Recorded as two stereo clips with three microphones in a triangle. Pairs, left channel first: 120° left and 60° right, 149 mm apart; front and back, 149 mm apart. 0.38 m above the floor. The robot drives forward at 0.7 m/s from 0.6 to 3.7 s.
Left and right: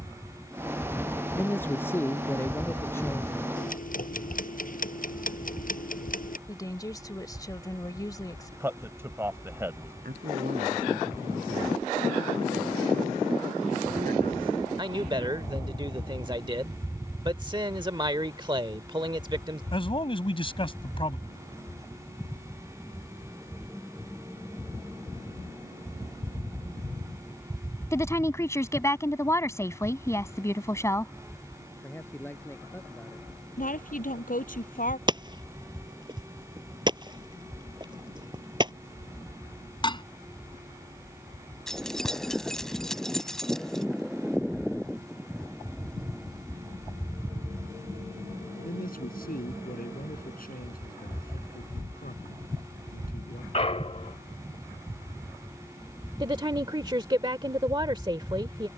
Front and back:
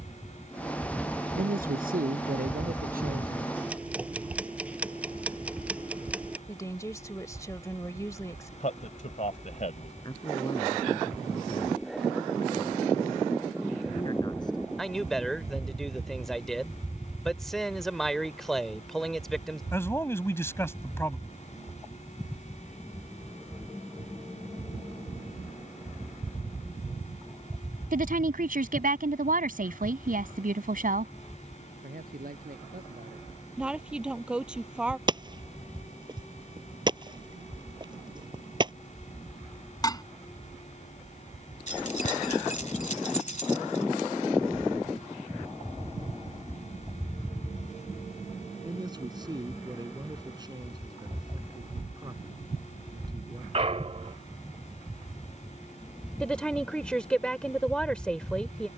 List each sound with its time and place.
1.4 s a man speaking: 165° right
3.6 s ticking: 100° left
6.5 s a woman speaking: 65° left
8.6 s a man speaking: 10° left
10.0 s a man speaking: 60° right
14.8 s a man speaking: 85° right
19.7 s a man speaking: 75° left
27.9 s a woman speaking: 170° right
31.8 s a man speaking: 165° right
33.6 s a woman speaking: 95° left
35.1 s hammering: 120° right
39.8 s dishes clattering: 65° left
41.7 s keys jangling: 35° left
48.6 s a man speaking: 120° left
53.5 s a clunk: 150° left
56.2 s a woman speaking: 75° right